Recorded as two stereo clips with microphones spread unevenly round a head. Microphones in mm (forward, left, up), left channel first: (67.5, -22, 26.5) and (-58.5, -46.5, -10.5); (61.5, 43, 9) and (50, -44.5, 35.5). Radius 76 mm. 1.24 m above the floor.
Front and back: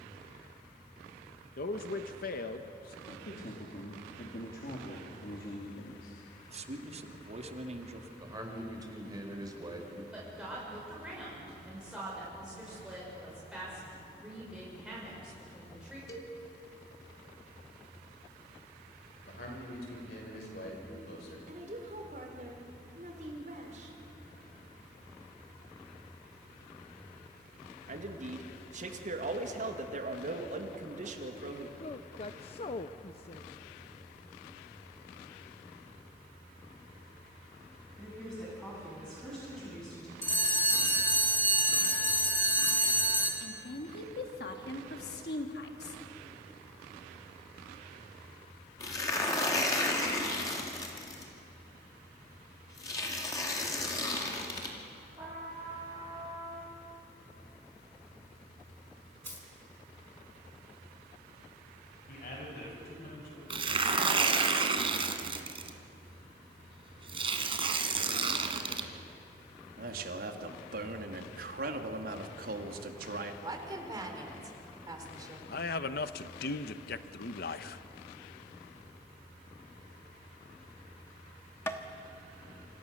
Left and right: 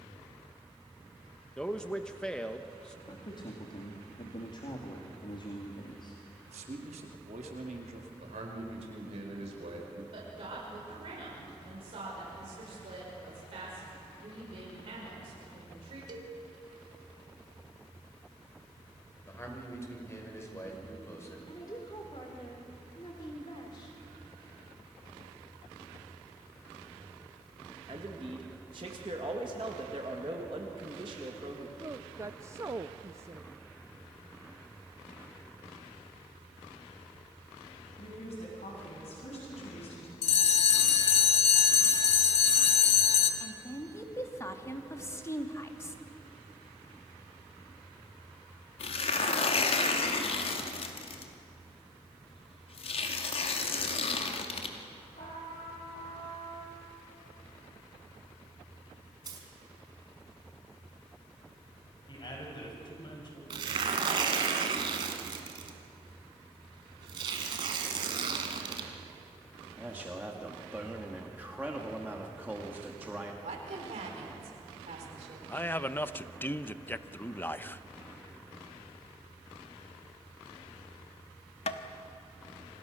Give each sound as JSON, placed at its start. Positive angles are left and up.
{"t": 1.6, "sound": "a man speaking", "azimuth_deg": 0, "distance_m": 1.1}
{"t": 3.0, "sound": "a man speaking", "azimuth_deg": 50, "distance_m": 2.5}
{"t": 6.5, "sound": "a man speaking", "azimuth_deg": -130, "distance_m": 2.0}
{"t": 8.2, "sound": "a man speaking", "azimuth_deg": -105, "distance_m": 5.0}
{"t": 10.1, "sound": "a woman speaking", "azimuth_deg": -85, "distance_m": 6.0}
{"t": 16.1, "sound": "a cowbell", "azimuth_deg": -55, "distance_m": 2.5}
{"t": 19.3, "sound": "a man speaking", "azimuth_deg": 20, "distance_m": 6.5}
{"t": 21.5, "sound": "a woman speaking", "azimuth_deg": 145, "distance_m": 3.5}
{"t": 27.9, "sound": "a man speaking", "azimuth_deg": -155, "distance_m": 2.0}
{"t": 31.8, "sound": "a woman speaking", "azimuth_deg": -35, "distance_m": 0.7}
{"t": 38.0, "sound": "a woman speaking", "azimuth_deg": 95, "distance_m": 8.0}
{"t": 40.2, "sound": "a bell", "azimuth_deg": 90, "distance_m": 1.7}
{"t": 43.4, "sound": "a woman speaking", "azimuth_deg": 25, "distance_m": 2.5}
{"t": 48.8, "sound": "tearing paper", "azimuth_deg": 80, "distance_m": 2.0}
{"t": 55.2, "sound": "a trumpet", "azimuth_deg": 120, "distance_m": 7.0}
{"t": 59.2, "sound": "a dropped coin", "azimuth_deg": -60, "distance_m": 4.5}
{"t": 62.1, "sound": "a man speaking", "azimuth_deg": 45, "distance_m": 8.0}
{"t": 63.5, "sound": "tearing paper", "azimuth_deg": -110, "distance_m": 2.0}
{"t": 69.8, "sound": "a man speaking", "azimuth_deg": -175, "distance_m": 2.0}
{"t": 73.4, "sound": "a woman speaking", "azimuth_deg": -105, "distance_m": 4.0}
{"t": 75.5, "sound": "a man speaking", "azimuth_deg": 15, "distance_m": 0.9}
{"t": 81.7, "sound": "tapping", "azimuth_deg": 80, "distance_m": 1.0}